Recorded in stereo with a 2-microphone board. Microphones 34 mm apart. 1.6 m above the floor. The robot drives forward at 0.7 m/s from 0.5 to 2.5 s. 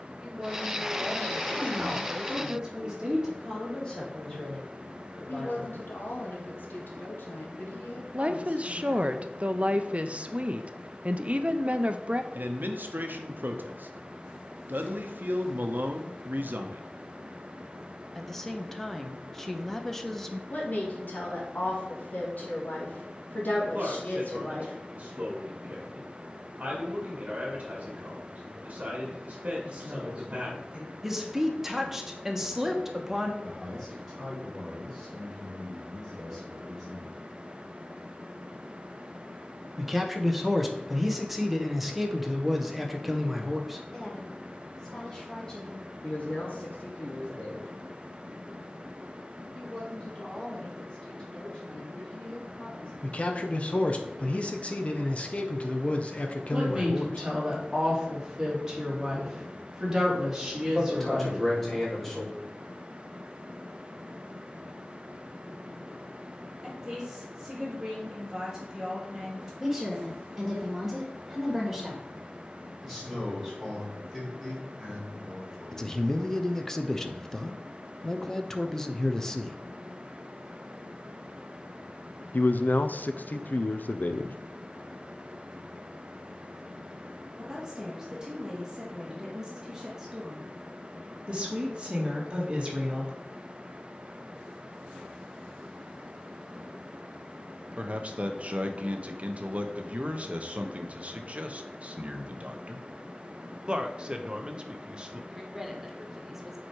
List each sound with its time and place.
0.2 s a woman speaking: 30° right (ahead or behind), 1.6 m; by 2.6 s 85° right, 0.8 m
1.6 s a woman speaking: 10° right (ahead or behind), 4 m; by 3.3 s 15° right (ahead or behind), 3 m
3.4 s a woman speaking: 25° left (ahead or behind), 4.5 m
5.3 s a woman speaking: 80° left, 1.5 m
8.1 s a woman speaking: 40° right (ahead or behind), 0.6 m
12.3 s a man speaking: 70° right (ahead or behind), 0.9 m
18.1 s a woman speaking: 10° left (ahead or behind), 0.8 m
20.5 s a woman speaking: 65° left (ahead or behind), 2.5 m
23.7 s a man speaking: 35° right (ahead or behind), 2.5 m
29.6 s a man speaking: 30° right (ahead or behind), 3.5 m
31.0 s a woman speaking: 15° right (ahead or behind), 1.2 m
33.4 s a man speaking: 10° left (ahead or behind), 3 m
39.8 s a man speaking: centre (ahead or behind), 1.1 m
43.9 s a woman speaking: 20° left (ahead or behind), 1.1 m
46.0 s a man speaking: 60° left (ahead or behind), 2 m
49.5 s a woman speaking: 25° left (ahead or behind), 4 m
53.0 s a man speaking: 40° left (ahead or behind), 1.0 m
56.5 s a woman speaking: 10° right (ahead or behind), 3 m
60.6 s a man speaking: 10° left (ahead or behind), 2.5 m
66.6 s a woman speaking: 5° right (ahead or behind), 4 m
69.6 s a woman speaking: 5° right (ahead or behind), 2 m
72.8 s a man speaking: centre (ahead or behind), 4 m
75.7 s a man speaking: 15° left (ahead or behind), 0.7 m
82.3 s a man speaking: 60° left (ahead or behind), 0.5 m
87.4 s a woman speaking: 15° right (ahead or behind), 1.9 m
91.3 s a woman speaking: 30° right (ahead or behind), 2 m
97.8 s a man speaking: 40° right (ahead or behind), 0.9 m
103.7 s a man speaking: 25° right (ahead or behind), 0.9 m
105.3 s a woman speaking: 15° right (ahead or behind), 1.7 m